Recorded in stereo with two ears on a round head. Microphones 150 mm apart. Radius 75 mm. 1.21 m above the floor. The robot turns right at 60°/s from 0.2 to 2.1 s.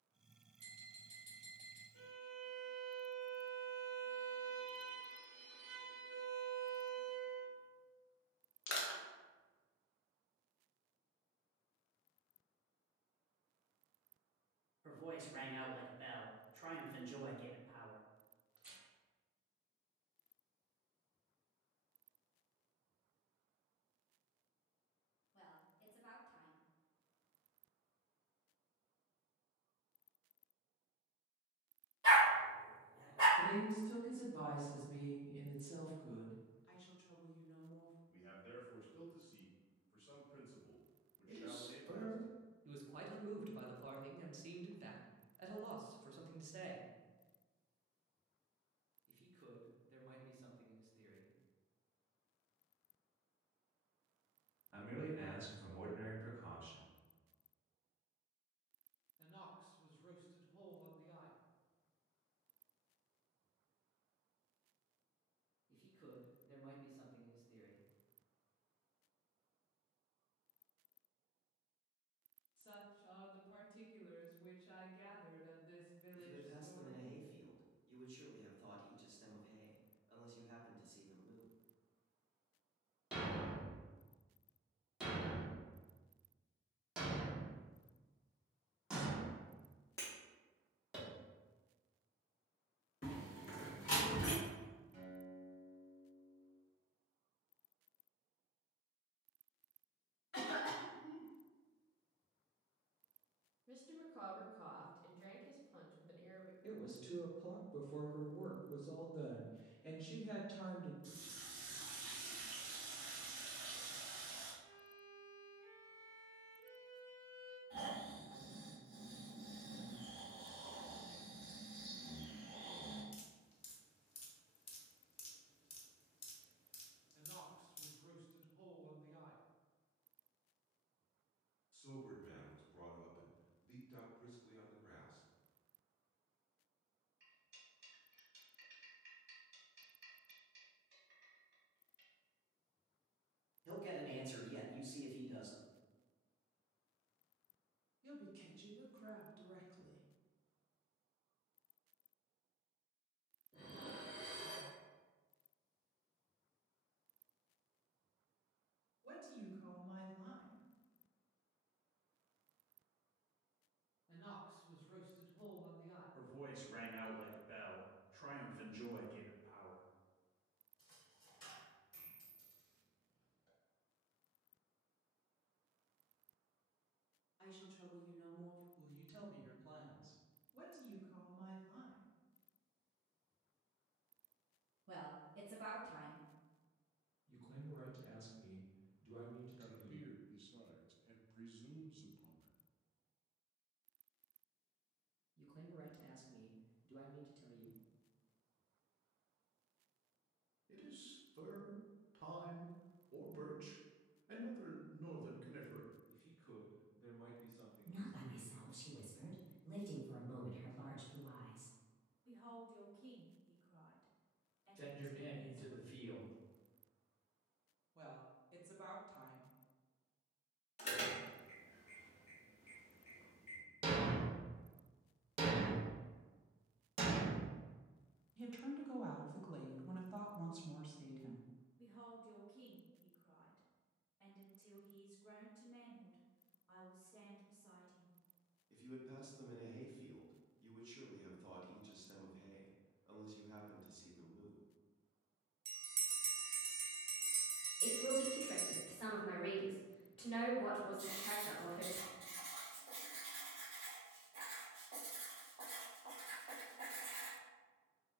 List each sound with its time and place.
0.6 s tapping: 85° right, 1.7 m; by 1.8 s 10° right, 1.7 m
1.9 s a violin: 25° right (ahead or behind), 1.7 m; by 7.6 s 15° right (ahead or behind), 1.7 m
8.7 s crushing: 80° left, 0.5 m
14.8 s a man speaking: 35° right (ahead or behind), 1.3 m
18.6 s tearing paper: 5° right (ahead or behind), 0.8 m
25.3 s a woman speaking: 40° left (ahead or behind), 1.3 m
32.0 s a dog barking: 25° right (ahead or behind), 1.9 m
33.4 s a woman speaking: 30° right (ahead or behind), 0.8 m
36.6 s a woman speaking: 75° left (ahead or behind), 0.7 m
38.1 s a man speaking: 35° left (ahead or behind), 1.5 m
41.3 s a man speaking: 70° right (ahead or behind), 1.0 m
42.6 s a man speaking: 40° right (ahead or behind), 0.6 m
49.1 s a man speaking: 45° right (ahead or behind), 0.8 m
54.7 s a man speaking: 15° right (ahead or behind), 1.2 m
59.2 s a man speaking: 25° left (ahead or behind), 0.8 m
65.7 s a man speaking: 15° left (ahead or behind), 1.2 m
72.6 s a woman speaking: 30° left (ahead or behind), 0.9 m
76.1 s a man speaking: 40° right (ahead or behind), 1.1 m
83.1 s a thud: 5° right (ahead or behind), 0.8 m
90.0 s breaking glass: 15° left (ahead or behind), 0.8 m
93.0 s a door slam: 50° left (ahead or behind), 1.1 m
94.9 s a guitar: 45° right (ahead or behind), 1.4 m
100.3 s a cough: 65° left (ahead or behind), 0.8 m
103.7 s a woman speaking: 10° right (ahead or behind), 0.9 m
106.6 s a woman speaking: 5° left (ahead or behind), 1.3 m
111.0 s a running tap: 50° right (ahead or behind), 0.9 m
114.6 s a violin: 25° right (ahead or behind), 0.6 m
117.7 s snoring: 60° right (ahead or behind), 2.0 m
123.1 s dripping: 35° left (ahead or behind), 0.5 m
127.1 s a man speaking: 50° right (ahead or behind), 0.9 m
131.7 s a man speaking: 10° left (ahead or behind), 1.5 m
137.2 s cutlery clinking: 65° right (ahead or behind), 2.0 m
143.7 s a man speaking: 65° right (ahead or behind), 1.9 m
148.0 s a woman speaking: 60° right (ahead or behind), 0.9 m
153.5 s dishes clattering: 50° left (ahead or behind), 1.4 m
159.0 s a woman speaking: 55° right (ahead or behind), 2.0 m
164.1 s a man speaking: 25° left (ahead or behind), 0.7 m
166.1 s a man speaking: 60° right (ahead or behind), 1.3 m
170.8 s a dropped coin: 25° left (ahead or behind), 1.8 m
177.4 s a woman speaking: 30° left (ahead or behind), 1.4 m
178.8 s a woman speaking: 15° right (ahead or behind), 1.1 m
180.5 s a woman speaking: 5° left (ahead or behind), 1.4 m
184.9 s a woman speaking: 80° right, 0.8 m
187.3 s a man speaking: 40° right (ahead or behind), 1.5 m
189.6 s a man speaking: 35° right (ahead or behind), 0.5 m
195.4 s a man speaking: 70° right (ahead or behind), 1.3 m
200.7 s a man speaking: 55° right (ahead or behind), 0.6 m
206.1 s a man speaking: 20° left (ahead or behind), 1.2 m
207.8 s a woman speaking: 15° right (ahead or behind), 1.9 m
212.2 s a woman speaking: 25° right (ahead or behind), 1.8 m
214.8 s a man speaking: 10° right (ahead or behind), 1.6 m
217.9 s a woman speaking: 25° right (ahead or behind), 0.6 m
220.8 s an alarm: 40° left (ahead or behind), 0.8 m
223.8 s a thud: 35° right (ahead or behind), 0.6 m
228.4 s a woman speaking: 5° right (ahead or behind), 0.5 m
231.8 s a woman speaking: 10° left (ahead or behind), 1.0 m
238.7 s a man speaking: 25° right (ahead or behind), 0.7 m
245.7 s a bell: 35° right (ahead or behind), 0.6 m
247.8 s a woman speaking: 30° left (ahead or behind), 1.4 m
251.0 s writing: 35° right (ahead or behind), 1.0 m